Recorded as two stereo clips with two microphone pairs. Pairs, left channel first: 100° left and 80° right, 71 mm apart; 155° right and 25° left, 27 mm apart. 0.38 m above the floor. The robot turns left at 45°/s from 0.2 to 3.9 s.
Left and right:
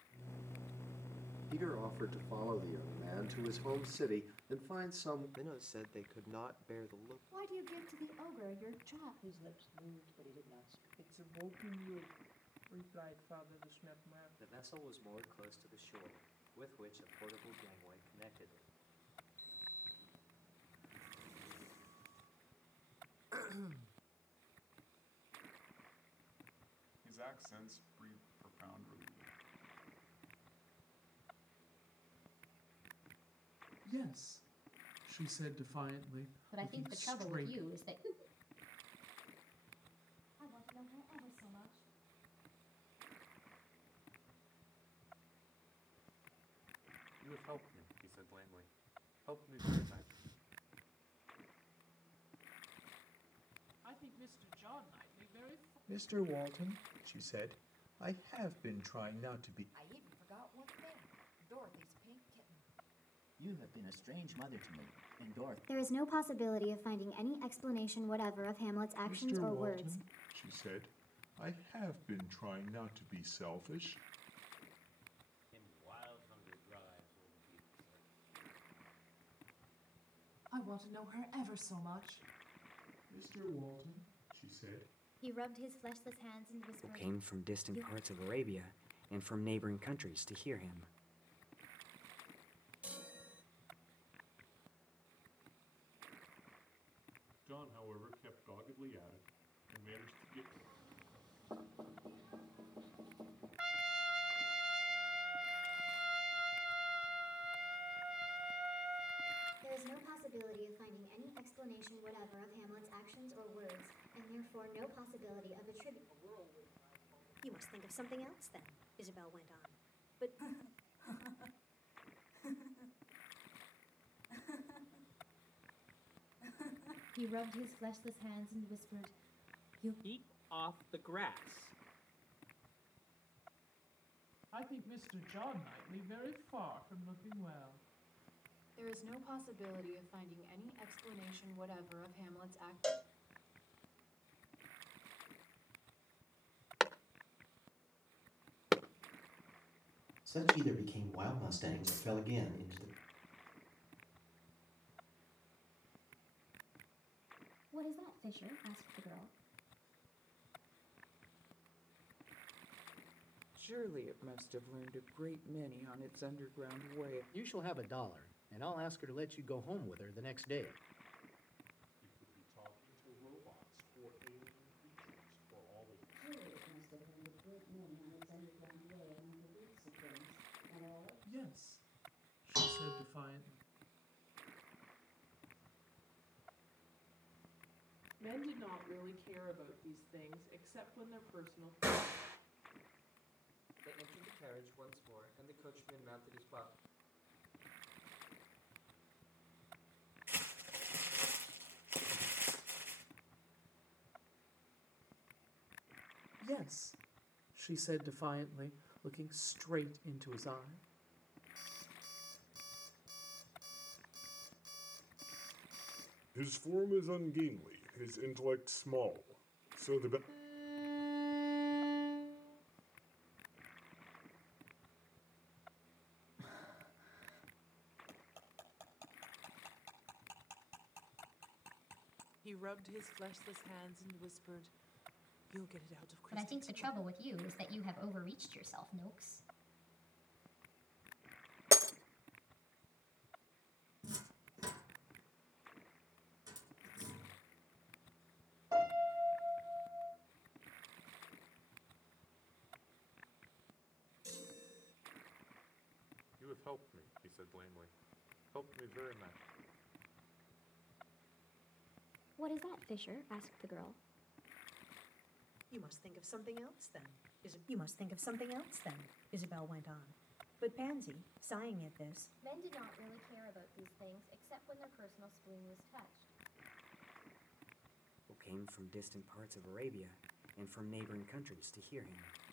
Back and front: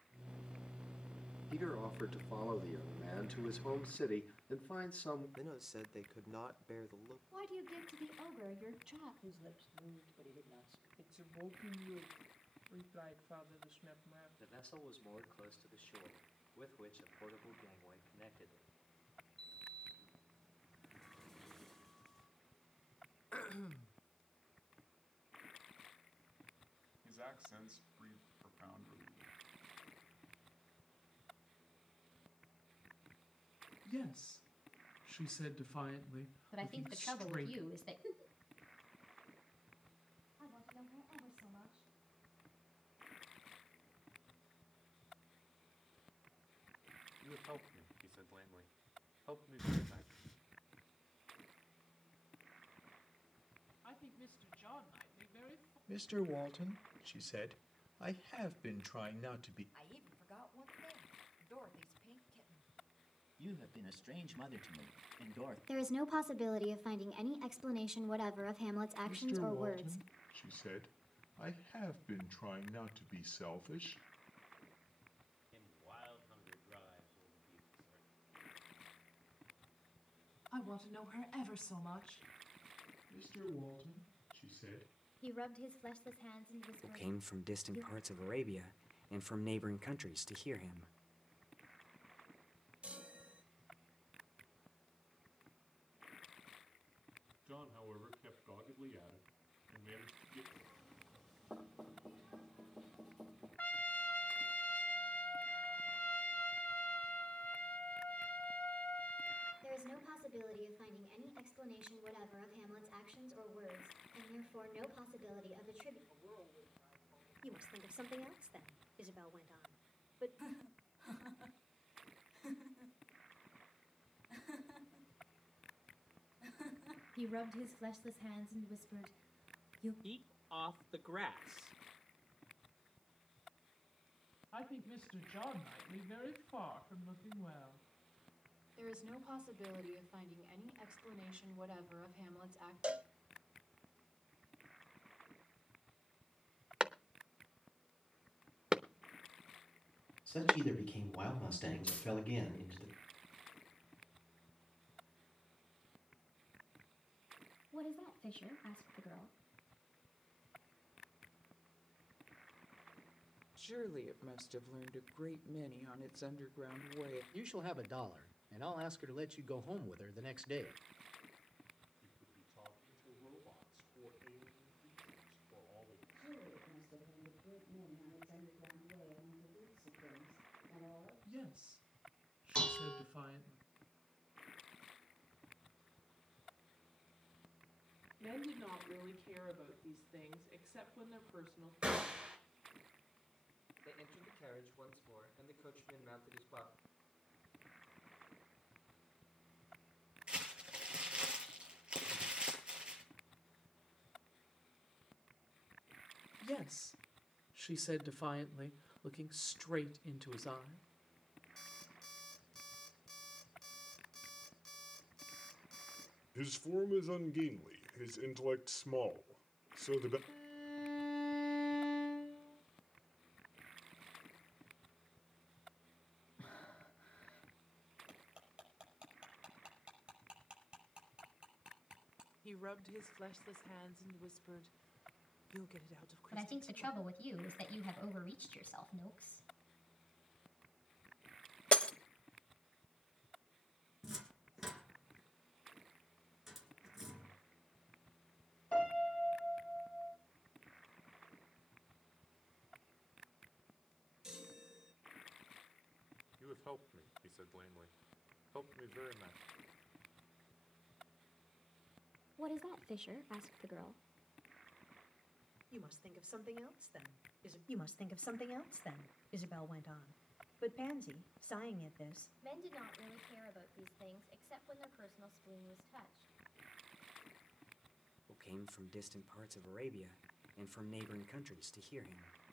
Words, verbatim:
Peter offered to follow the young man to his home city and find some... Minnow said they could not bear the look. Why do you give to the ogre your chop? His lips moved, but he did not speak. It's a broken yoke, replied Father de Smetma. The vessel was moored close to the shore, with which a portable gangway connected it. His accents breathed profound relief. Yes, she said defiantly. But I think the trouble with you is that... I want to know her ever so much. You have helped me, he said blandly. Helped me very much. I think Mister John might be very... Mister Walton, she said, I have been trying not to be... I even forgot one thing. Dorothy's pink kitten. You have been a strange mother to me, and Dorothy... There is no possibility of finding any explanation whatever of Hamlet's actions Mister or Walton, words. She said, I have been trying not to be selfish. In wild hunger drives all the I want to know her ever so much. Mister Walton, she said. He rubbed his fleshless hands and whispered... Who came from distant parts of Arabia and from neighboring countries to hear him. John, however, kept doggedly at it and managed to get... There is no possibility of finding any explanation whatever of Hamlet's actions or words, and therefore no possibility of attributing... You must think of something else, then, Isabel went on. But... He rubbed his fleshless hands and whispered, You eat off the grass. I think Mister John might be very far from looking well. There is no possibility of finding any explanation whatever of Hamlet's act. Such either became wild mustangs or fell again into the... What is that, Fisher? Asked the girl. Surely it must have learned a great many on its underground way. You shall have a dollar, and I'll ask her to let you go home with her the next day. You could be talking to robots or alien creatures for all of you. Surely it must have learned a great many on its underground way among the roots of things, and all of... Yes, she said defiantly. Men did not really care about these things, except when their personal... They entered the carriage once more, and the coachman mounted his box. Yes, she said defiantly, looking straight into his eye. His form is ungainly, his intellect small, so the... Be- He rubbed his fleshless hands and whispered, You'll get it out of Christy. But I think the trouble with you is that you have overreached yourself, Noakes. You have helped me, he said lamely. Helped me very much. What is that, Fisher? Asked the girl. You must think of something else, then. Is it, you must think of something else, then, Isabel went on. But Pansy, sighing at this... Men did not really care about these things, except when their personal spleen was touched. Who came from distant parts of Arabia and from neighboring countries to hear him.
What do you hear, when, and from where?
1.5 s a man speaking: 25° right, 3 m; by 5.3 s 130° right, 3 m
5.4 s a man speaking: 35° right, 0.8 m
7.3 s a woman speaking: 40° right, 3.5 m
9.2 s a man speaking: 65° right, 6.5 m
11.0 s a woman speaking: 45° right, 1.9 m
14.4 s a man speaking: 130° right, 3 m
19.4 s a sliding door: 85° right, 1.7 m
23.3 s throat clearing: 115° right, 0.7 m
27.0 s a man speaking: 20° right, 3 m
33.9 s a woman speaking: 95° right, 3.5 m
36.5 s a woman speaking: 80° right, 3 m
38.0 s a giggle: 65° right, 4.5 m
40.4 s a woman speaking: 20° right, 3 m
47.2 s a man speaking: 35° right, 2.5 m
49.6 s a thud: 75° right, 1.5 m
53.8 s a woman speaking: 135° right, 3 m
55.9 s a man speaking: 65° right, 1.5 m
59.7 s a woman speaking: 95° right, 2.5 m
63.4 s a man speaking: 45° right, 2 m
65.7 s a woman speaking: 90° left, 1.1 m
69.0 s a man speaking: 140° right, 2 m
75.5 s a man speaking: 50° right, 7 m
80.5 s a woman speaking: 95° right, 3.5 m
83.1 s a man speaking: 130° right, 6.5 m
85.2 s a woman speaking: straight behind, 1.6 m
86.8 s a man speaking: 50° right, 0.8 m
92.8 s a chime: 10° right, 1.1 m
97.5 s a man speaking: 15° right, 3.5 m
100.5 s knocking: 70° right, 8.5 m
103.6 s a trumpet: 155° right, 2 m
109.6 s a woman speaking: 35° right, 7 m
116.1 s a woman speaking: 75° right, 10 m
117.4 s a woman speaking: 10° left, 1.3 m
120.4 s laughter: 90° left, 1.8 m
127.2 s a woman speaking: 60° right, 5 m
130.0 s a man speaking: 80° left, 0.8 m
134.5 s a woman speaking: 120° right, 2.5 m
138.8 s a woman speaking: 20° right, 2.5 m
142.8 s a cowbell: 20° left, 0.8 m
146.8 s a clap: straight ahead, 0.8 m
150.3 s a man speaking: 115° right, 9.5 m
151.9 s a dropped coin: 125° right, 3.5 m
157.7 s a woman speaking: 115° right, 4.5 m
163.6 s a woman speaking: 80° right, 1.1 m
167.3 s a man speaking: 50° left, 1.1 m
172.0 s a man speaking: 55° right, 8 m
176.1 s a woman speaking: 105° right, 9 m
181.2 s a woman speaking: 25° right, 4 m
182.6 s dishes clattering: 105° right, 2.5 m
188.2 s a woman speaking: 45° right, 7 m
191.8 s a gunshot: 25° right, 4.5 m
193.8 s a man speaking: 130° right, 4.5 m
200.3 s crumpling: 20° right, 7.5 m
206.4 s a woman speaking: 85° right, 1.5 m
211.6 s an alarm clock: 85° right, 2.5 m
216.3 s a man speaking: 80° right, 1.3 m
220.3 s a violin: 90° right, 5 m
226.4 s breathing: 130° right, 2.5 m
228.1 s cutlery clinking: 30° right, 5.5 m
232.4 s a woman speaking: 170° right, 1.0 m
236.3 s a woman speaking: 150° right, 3 m
241.7 s breaking glass: 120° right, 1.2 m
244.0 s a cupboard door: 55° right, 3 m
248.7 s a piano: 120° right, 8 m
254.2 s a chime: 45° right, 2.5 m
256.4 s a man speaking: 45° right, 1.1 m
262.4 s a woman speaking: 40° left, 0.9 m
265.7 s a woman speaking: 5° right, 1.8 m
267.7 s a woman speaking: 140° right, 1.6 m
272.4 s a woman speaking: 65° right, 2.5 m
278.3 s a man speaking: 70° right, 1.3 m